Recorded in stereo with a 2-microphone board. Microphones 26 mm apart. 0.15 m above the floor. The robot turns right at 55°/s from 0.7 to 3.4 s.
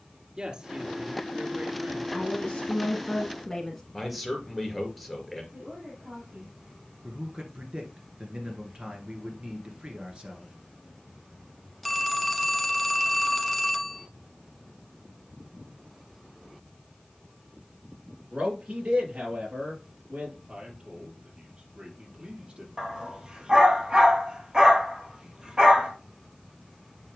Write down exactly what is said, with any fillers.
Yes, you, you're very correct. I will destroy both claimants. I certainly hope so, Ed. We ordered coffee. For who could predict the minimum time we would need to free ourselves? Rope he did, however, with... I am told that he's greatly pleased at...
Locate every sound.
0.4 s a man speaking: 145° right, 2.5 m; by 2.0 s 70° right, 2.5 m
2.1 s a woman speaking: 100° left, 1.2 m; by 3.8 s 170° left, 1.2 m
3.9 s a man speaking: centre (ahead or behind), 2.5 m
5.5 s a woman speaking: 65° right (ahead or behind), 3.5 m
7.0 s a man speaking: 45° right (ahead or behind), 1.9 m
11.8 s a phone ringing: centre (ahead or behind), 0.8 m
18.3 s a man speaking: 50° right (ahead or behind), 3.5 m
20.5 s a man speaking: 40° right (ahead or behind), 4 m
22.8 s a dog barking: 30° right (ahead or behind), 1.4 m